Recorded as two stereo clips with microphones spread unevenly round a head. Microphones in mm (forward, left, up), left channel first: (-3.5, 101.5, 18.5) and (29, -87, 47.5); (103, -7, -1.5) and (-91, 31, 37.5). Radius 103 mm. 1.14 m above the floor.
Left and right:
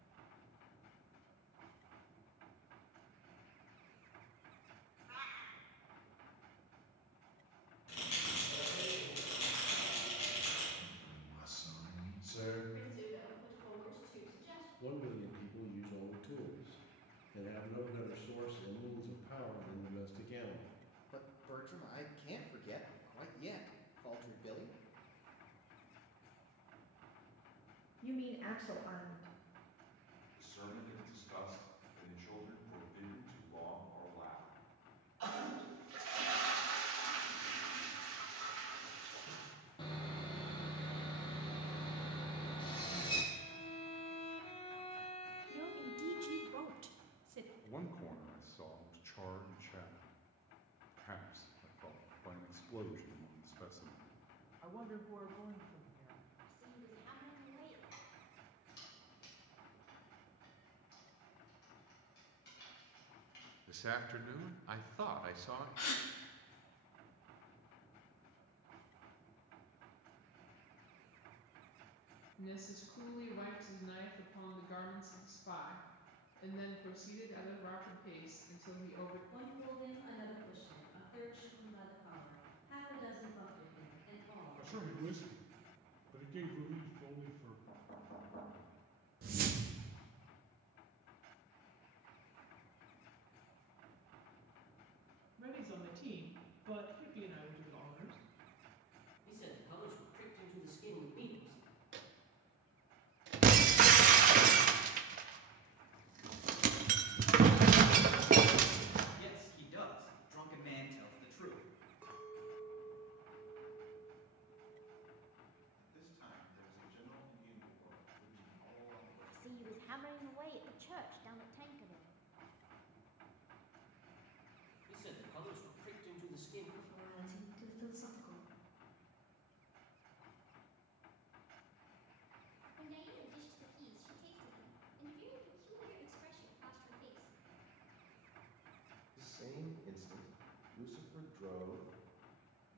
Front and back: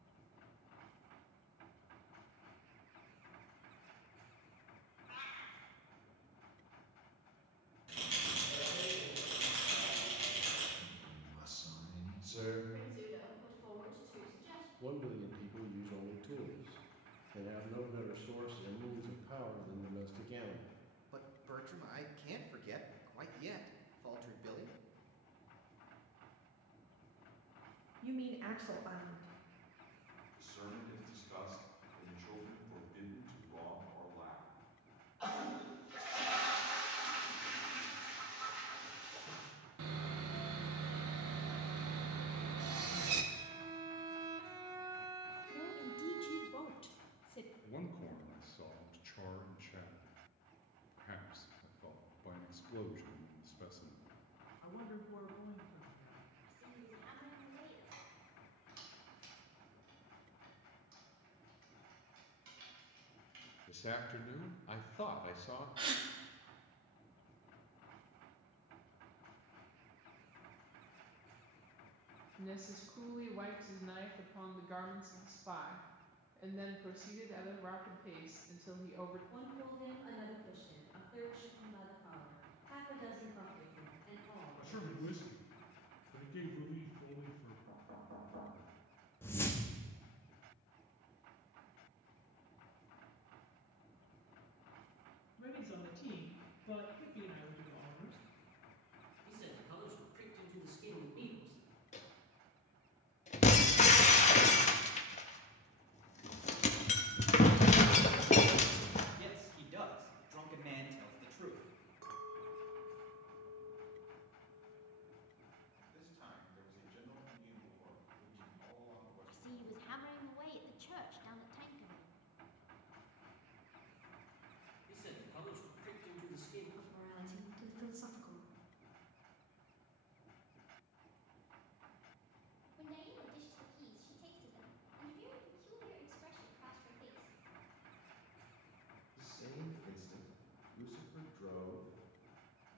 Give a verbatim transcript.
Awesome. So, one billion people use only tools. They have no better source and means of power than domestic animal. But Bertram, I can't forget quite yet, faltered Billy. You mean Axel Island. The sermon is discussed and children forbidden to romp or laugh. No, indeed you won't, said... One corner I saw was charred and shattered. Perhaps, I thought, by an explosion among the specimens. I wonder who are going for the gun. So he was hammering away. This afternoon, I thought I saw it. Nessus coolly wiped his knife upon the garments of the spy, and then proceeded at a rapid pace until he over... One pulled him, another pushed him, a third shook him by the collar, half a dozen buffeted him, and all... I tried whiskey, but it gave relief only for... Remy's on the team, but Hippie and I will do the honors. He said the colors were pricked into the skin with needles. Yes, he does. A drunken man tells the truth. At this time, there was a general Indian war raging all along the west. See, he was hammering away at the church down at Tankerville. He said the colors were pricked into the skin. Of morality to the philosophical. When Diana dished the peas, she tasted them, and a very peculiar expression crossed her face. The same instant, Lucifer drove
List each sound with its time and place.
5.1 s a cat meowing: 35° right, 1.1 m
7.9 s a bell: 110° left, 4.5 m
10.8 s a man speaking: 110° left, 4 m
12.7 s a woman speaking: 85° left, 4.5 m
14.8 s a man speaking: 95° left, 1.2 m
21.1 s a man speaking: 155° left, 1.3 m
28.0 s a woman speaking: 155° left, 1.0 m
30.4 s a man speaking: 130° left, 4.5 m
35.2 s a toilet flushing: 105° right, 1.7 m
39.8 s sawing: 170° left, 1.1 m
43.3 s a violin: 90° left, 0.6 m
45.5 s a woman speaking: 65° right, 1.1 m
47.6 s a man speaking: 25° left, 1.1 m
54.6 s a woman speaking: 5° left, 1.1 m
56.4 s a woman speaking: 150° right, 2.5 m
57.9 s keys jangling: 140° left, 4 m
63.7 s a man speaking: 70° right, 0.9 m
65.8 s a gasp: 105° left, 1.0 m
72.4 s a woman speaking: 80° left, 1.1 m
79.3 s a woman speaking: 80° left, 3.5 m
84.6 s a man speaking: 15° right, 1.2 m
87.7 s knocking: 145° left, 4.5 m
89.2 s a whoosh: 100° right, 0.7 m
95.4 s a woman speaking: 45° right, 1.9 m
99.2 s a man speaking: 155° left, 4.5 m
101.9 s a microwave: 55° right, 0.7 m
103.4 s breaking glass: 70° right, 0.5 m
109.2 s a man speaking: 110° left, 2.0 m
112.0 s a clink: 165° right, 0.7 m
115.8 s a man speaking: 105° left, 5 m
119.3 s a woman speaking: straight ahead, 0.8 m
124.9 s a man speaking: 35° left, 2.5 m
126.8 s a woman speaking: 150° left, 2.5 m
132.8 s a woman speaking: 105° right, 2.5 m
139.2 s a man speaking: 10° right, 1.4 m